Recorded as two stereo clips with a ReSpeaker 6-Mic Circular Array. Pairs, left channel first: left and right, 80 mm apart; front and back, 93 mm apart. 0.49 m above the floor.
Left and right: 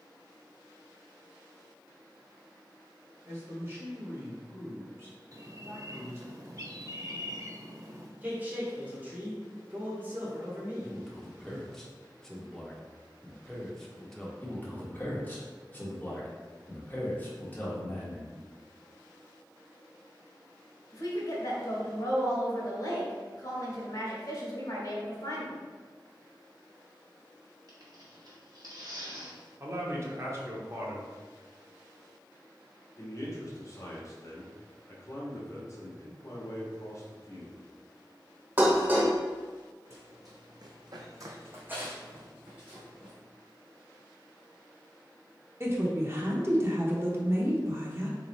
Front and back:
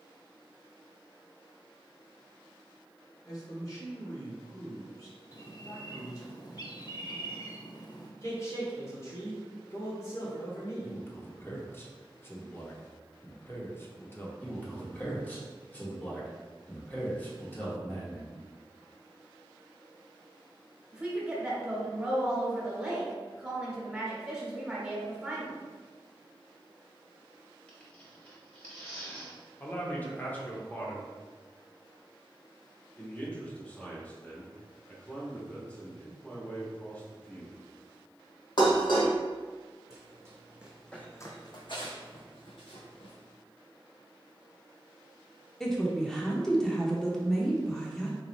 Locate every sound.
3.2 s a man speaking: 35° right, 1.8 m
5.3 s a bird: 45° right, 0.6 m
8.2 s a man speaking: 35° right, 1.6 m
10.8 s a man speaking: 15° left, 0.8 m
14.4 s a man speaking: 50° left, 1.2 m
20.9 s a woman speaking: 100° left, 1.4 m
27.7 s tearing paper: 75° right, 1.4 m
29.6 s a man speaking: 60° right, 1.0 m
33.0 s a man speaking: 70° left, 1.2 m
38.6 s dishes clattering: 25° right, 1.0 m
39.9 s running footsteps: 135° right, 1.5 m; by 43.1 s straight ahead, 2.5 m
45.6 s a woman speaking: 80° right, 0.7 m